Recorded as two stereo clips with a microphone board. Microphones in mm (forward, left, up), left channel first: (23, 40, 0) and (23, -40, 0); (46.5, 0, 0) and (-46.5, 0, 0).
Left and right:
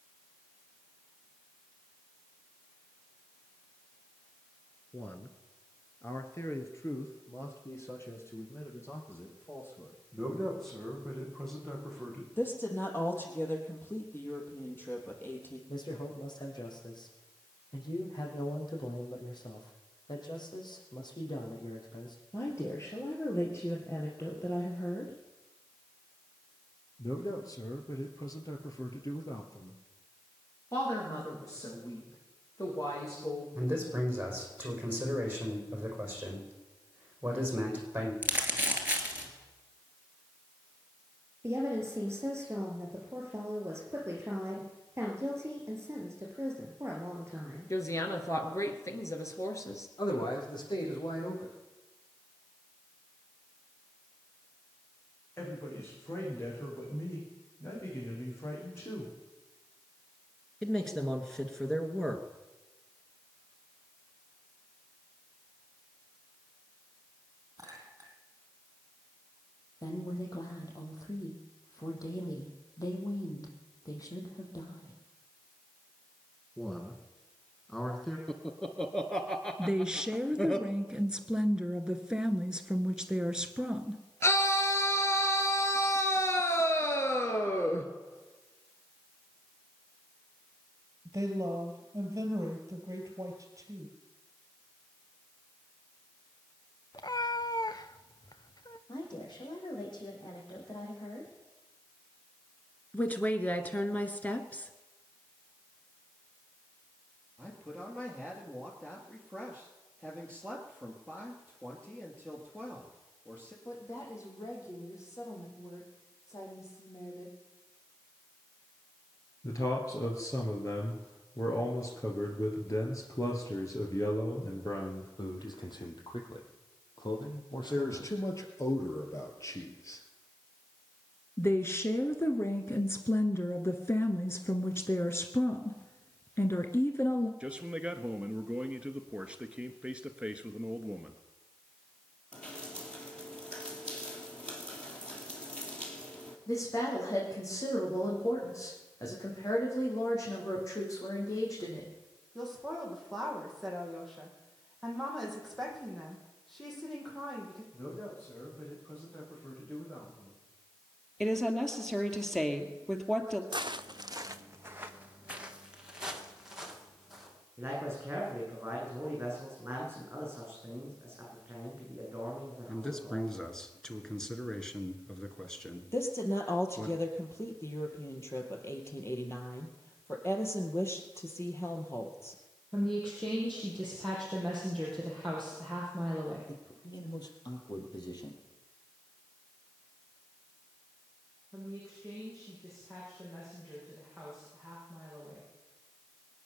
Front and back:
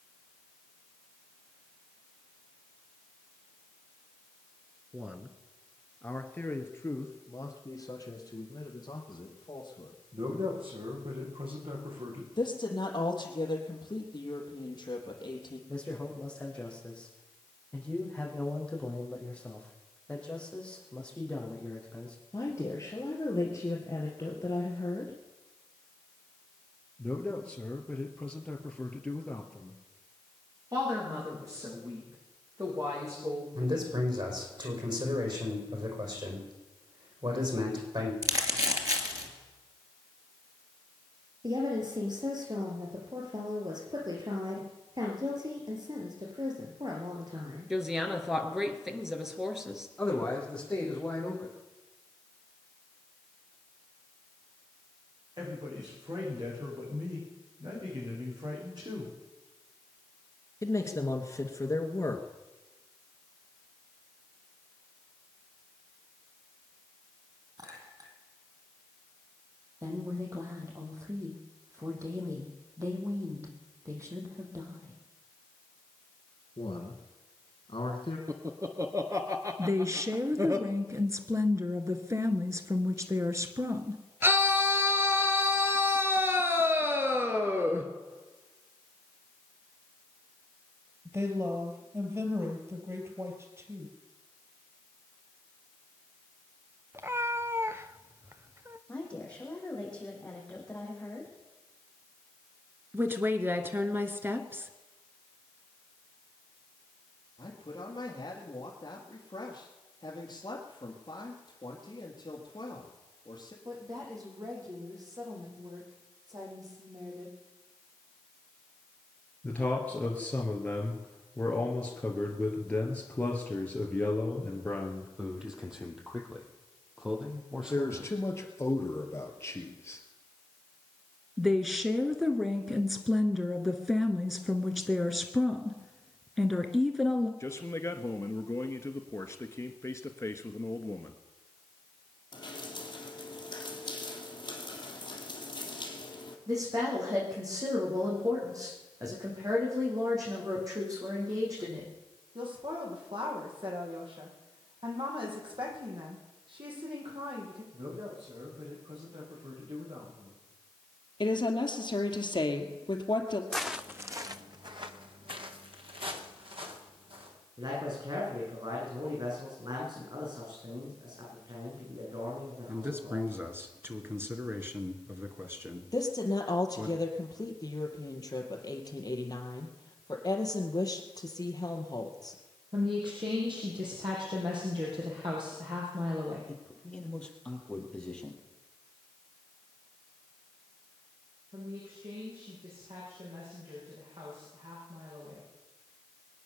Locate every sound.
4.9 s a man speaking: 130° left, 1.4 m; by 10.0 s 35° left, 4.5 m
10.1 s a man speaking: 175° left, 5.5 m
12.4 s a woman speaking: 30° left, 4 m
15.7 s a man speaking: 75° left, 4 m
22.3 s a woman speaking: 45° left, 3 m
27.0 s a man speaking: 75° left, 2 m
30.7 s a woman speaking: 130° left, 8 m
33.5 s a man speaking: 155° right, 6 m
38.2 s crumpling: 150° right, 2.5 m
41.4 s a woman speaking: 145° right, 6.5 m
47.7 s a woman speaking: 95° left, 2 m
50.0 s a man speaking: 75° left, 5.5 m
55.4 s a man speaking: 140° left, 8 m
60.6 s a man speaking: 10° left, 1.8 m
67.6 s a clink: 135° right, 3.5 m
69.8 s a woman speaking: 125° left, 3.5 m
76.6 s a man speaking: 5° left, 4.5 m
78.3 s laughter: 165° left, 1.3 m
79.6 s a woman speaking: 165° right, 1.3 m
84.2 s a scream: 125° left, 1.6 m
91.0 s a woman speaking: 125° right, 2.5 m
96.9 s a cat meowing: 120° left, 1.1 m
98.9 s a woman speaking: 75° left, 6 m
102.9 s a woman speaking: 135° left, 1.4 m
107.4 s a man speaking: 20° left, 3 m
113.7 s a woman speaking: 135° left, 6 m
119.4 s a man speaking: 70° left, 2.5 m
125.2 s a man speaking: 100° left, 3 m
127.7 s a man speaking: 55° left, 2.5 m
131.4 s a woman speaking: 90° left, 1.3 m
137.4 s a man speaking: 25° right, 1.3 m
142.3 s dripping: 15° left, 3 m
146.5 s a woman speaking: 130° left, 5 m
152.3 s a woman speaking: 175° left, 5.5 m
157.7 s a man speaking: 160° left, 8.5 m
161.2 s a woman speaking: 5° left, 2 m
163.5 s footsteps: 85° right, 1.2 m; by 167.4 s straight behind, 5 m
167.6 s a man speaking: 150° right, 7.5 m
172.7 s a man speaking: 165° left, 1.8 m
175.9 s a woman speaking: 40° left, 3 m
182.7 s a woman speaking: 175° left, 4 m
186.5 s a man speaking: 80° left, 3 m
191.5 s a woman speaking: 175° left, 7 m